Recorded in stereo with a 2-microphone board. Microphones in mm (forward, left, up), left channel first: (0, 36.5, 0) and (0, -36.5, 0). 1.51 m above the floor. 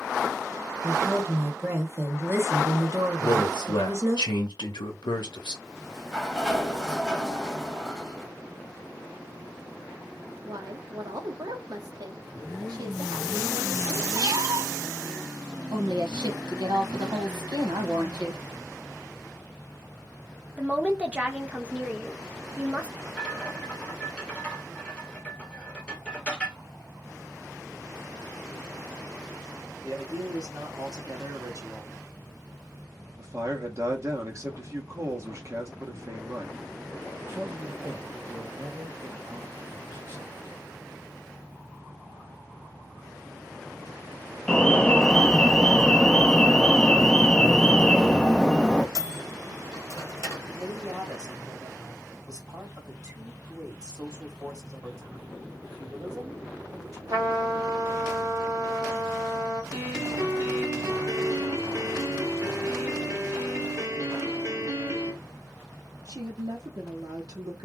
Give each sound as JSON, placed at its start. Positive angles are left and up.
{"t": 0.8, "sound": "a woman speaking", "side_deg": -35, "distance_m": 1.4}
{"t": 3.2, "sound": "a man speaking", "side_deg": 80, "distance_m": 0.7}
{"t": 5.6, "sound": "a sliding door", "side_deg": 5, "distance_m": 1.1}
{"t": 10.4, "sound": "a woman speaking", "side_deg": -60, "distance_m": 0.9}
{"t": 14.2, "sound": "a squeak", "side_deg": -55, "distance_m": 0.6}
{"t": 15.7, "sound": "a woman speaking", "side_deg": -85, "distance_m": 1.4}
{"t": 20.6, "sound": "a woman speaking", "side_deg": -15, "distance_m": 0.9}
{"t": 23.0, "sound": "a rattle", "side_deg": 15, "distance_m": 0.9}
{"t": 29.8, "sound": "a man speaking", "side_deg": -60, "distance_m": 1.6}
{"t": 33.2, "sound": "a man speaking", "side_deg": -45, "distance_m": 1.0}
{"t": 37.3, "sound": "a man speaking", "side_deg": -35, "distance_m": 0.8}
{"t": 44.5, "sound": "an alarm", "side_deg": 10, "distance_m": 0.6}
{"t": 49.0, "sound": "a microwave", "side_deg": 45, "distance_m": 1.1}
{"t": 50.5, "sound": "a woman speaking", "side_deg": -50, "distance_m": 2.0}
{"t": 57.1, "sound": "a trumpet", "side_deg": -60, "distance_m": 1.5}
{"t": 59.7, "sound": "a piano", "side_deg": -45, "distance_m": 2.0}
{"t": 66.0, "sound": "a woman speaking", "side_deg": -70, "distance_m": 0.7}